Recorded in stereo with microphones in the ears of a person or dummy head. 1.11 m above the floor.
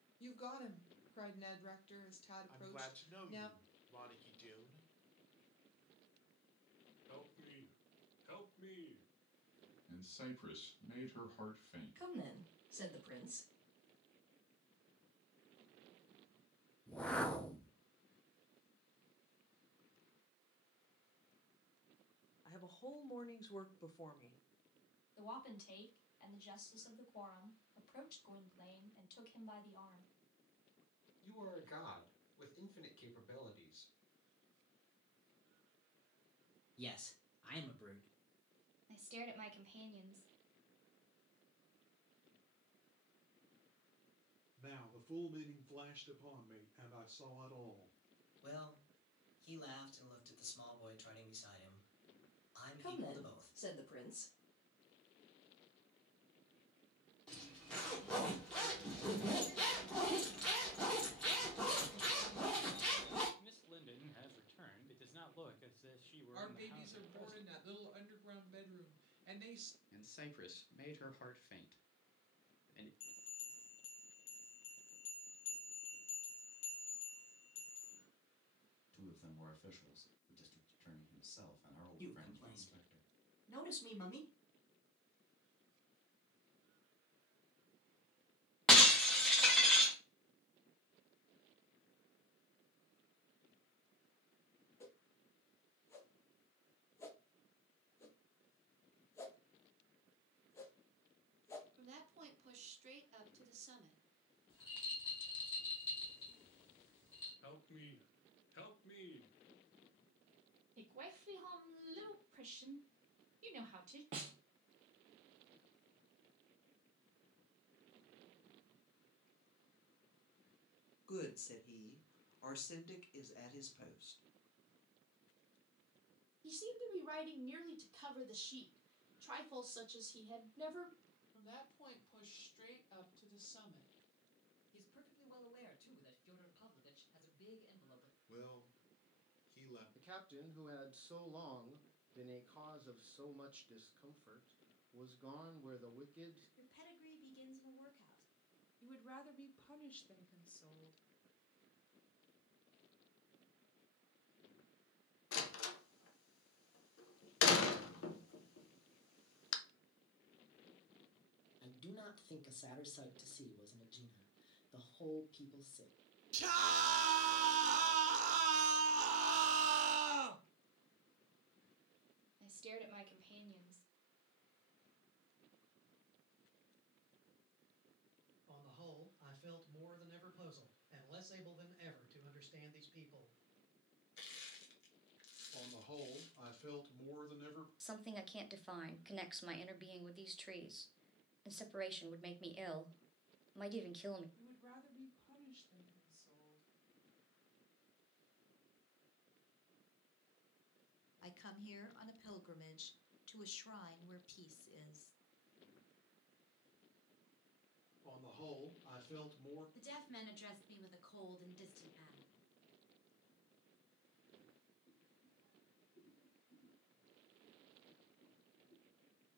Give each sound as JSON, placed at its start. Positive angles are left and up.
{"t": 0.2, "sound": "a woman speaking", "side_deg": 35, "distance_m": 0.7}
{"t": 2.5, "sound": "a man speaking", "side_deg": 10, "distance_m": 0.8}
{"t": 7.1, "sound": "a man speaking", "side_deg": 70, "distance_m": 1.9}
{"t": 9.9, "sound": "a man speaking", "side_deg": 35, "distance_m": 1.4}
{"t": 11.9, "sound": "a woman speaking", "side_deg": -5, "distance_m": 1.9}
{"t": 16.9, "sound": "a whoosh", "side_deg": 5, "distance_m": 0.5}
{"t": 22.4, "sound": "a woman speaking", "side_deg": 25, "distance_m": 0.5}
{"t": 25.2, "sound": "a woman speaking", "side_deg": 55, "distance_m": 1.6}
{"t": 31.2, "sound": "a man speaking", "side_deg": 70, "distance_m": 1.9}
{"t": 36.8, "sound": "a man speaking", "side_deg": 5, "distance_m": 0.5}
{"t": 38.9, "sound": "a woman speaking", "side_deg": -35, "distance_m": 0.8}
{"t": 44.6, "sound": "a man speaking", "side_deg": -5, "distance_m": 0.6}
{"t": 48.4, "sound": "a man speaking", "side_deg": 85, "distance_m": 1.9}
{"t": 52.8, "sound": "a woman speaking", "side_deg": 60, "distance_m": 0.7}
{"t": 57.3, "sound": "a zipper", "side_deg": 10, "distance_m": 1.1}
{"t": 63.4, "sound": "a man speaking", "side_deg": 10, "distance_m": 0.5}
{"t": 66.3, "sound": "a woman speaking", "side_deg": -65, "distance_m": 1.0}
{"t": 69.9, "sound": "a man speaking", "side_deg": 50, "distance_m": 0.6}
{"t": 73.0, "sound": "a bell", "side_deg": 50, "distance_m": 0.9}
{"t": 78.9, "sound": "a man speaking", "side_deg": 40, "distance_m": 1.7}
{"t": 82.0, "sound": "a man speaking", "side_deg": 20, "distance_m": 1.6}
{"t": 88.7, "sound": "breaking glass", "side_deg": 5, "distance_m": 0.6}
{"t": 94.8, "sound": "a whoosh", "side_deg": 20, "distance_m": 0.5}
{"t": 101.8, "sound": "a woman speaking", "side_deg": -35, "distance_m": 0.8}
{"t": 104.5, "sound": "a rattle", "side_deg": 25, "distance_m": 2.0}
{"t": 107.4, "sound": "a man speaking", "side_deg": 70, "distance_m": 1.1}
{"t": 110.8, "sound": "a woman speaking", "side_deg": -40, "distance_m": 1.0}
{"t": 114.1, "sound": "a snare drum", "side_deg": -35, "distance_m": 0.6}
{"t": 121.1, "sound": "a woman speaking", "side_deg": 60, "distance_m": 0.8}
{"t": 126.4, "sound": "a woman speaking", "side_deg": -15, "distance_m": 0.8}
{"t": 131.3, "sound": "a woman speaking", "side_deg": 30, "distance_m": 0.9}
{"t": 134.7, "sound": "a man speaking", "side_deg": 85, "distance_m": 1.0}
{"t": 138.3, "sound": "a man speaking", "side_deg": 55, "distance_m": 0.8}
{"t": 139.9, "sound": "a man speaking", "side_deg": -10, "distance_m": 0.6}
{"t": 146.6, "sound": "a woman speaking", "side_deg": 65, "distance_m": 0.9}
{"t": 148.8, "sound": "a woman speaking", "side_deg": 10, "distance_m": 0.5}
{"t": 155.3, "sound": "a door slam", "side_deg": 75, "distance_m": 0.5}
{"t": 161.6, "sound": "a man speaking", "side_deg": 30, "distance_m": 0.9}
{"t": 166.3, "sound": "a scream", "side_deg": -40, "distance_m": 0.6}
{"t": 172.4, "sound": "a woman speaking", "side_deg": -25, "distance_m": 0.6}
{"t": 178.5, "sound": "a man speaking", "side_deg": -50, "distance_m": 1.3}
{"t": 184.2, "sound": "crushing", "side_deg": 60, "distance_m": 1.0}
{"t": 185.5, "sound": "a man speaking", "side_deg": 65, "distance_m": 1.7}
{"t": 187.8, "sound": "a woman speaking", "side_deg": 0, "distance_m": 0.6}
{"t": 194.4, "sound": "a woman speaking", "side_deg": 5, "distance_m": 1.5}
{"t": 201.2, "sound": "a woman speaking", "side_deg": 75, "distance_m": 0.6}
{"t": 208.0, "sound": "a man speaking", "side_deg": 20, "distance_m": 1.1}
{"t": 209.8, "sound": "a woman speaking", "side_deg": 55, "distance_m": 1.0}
{"t": 214.9, "sound": "boiling", "side_deg": 75, "distance_m": 1.9}